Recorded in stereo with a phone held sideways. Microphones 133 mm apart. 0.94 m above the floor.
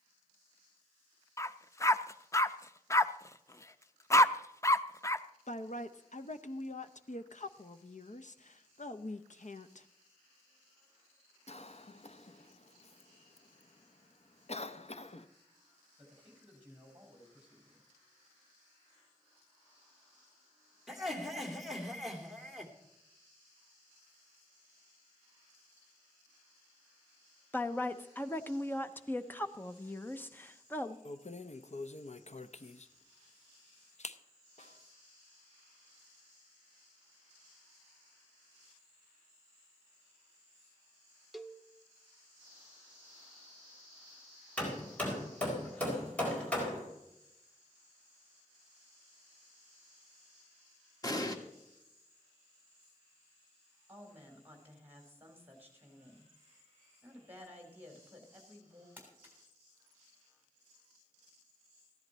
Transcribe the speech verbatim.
By rights, I reckon we ought to be a couple of years, but we can't. But the hatred of Juno always pursued me. By rights, I reckon we ought to be a couple of years, but... Opening and closing my car keys. All men ought to have some such training. Not a bad idea to put every bull...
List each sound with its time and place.
1.4 s a dog barking: 20° left (ahead or behind), 0.5 m
5.5 s a woman speaking: 65° left (ahead or behind), 0.7 m
11.5 s a cough: 50° left (ahead or behind), 0.8 m
16.0 s a man speaking: 10° right (ahead or behind), 6 m
20.9 s laughter: centre (ahead or behind), 2.5 m
27.5 s a woman speaking: 15° left (ahead or behind), 0.7 m
31.1 s keys jangling: 55° left (ahead or behind), 0.6 m
34.6 s a snare drum: 55° left (ahead or behind), 3 m
41.3 s a cowbell: centre (ahead or behind), 0.6 m
44.6 s hammering: 10° left (ahead or behind), 4 m
51.0 s an explosion: 30° left (ahead or behind), 1.4 m
53.9 s a woman speaking: 15° right (ahead or behind), 3.5 m
59.0 s crumpling: 15° right (ahead or behind), 3.5 m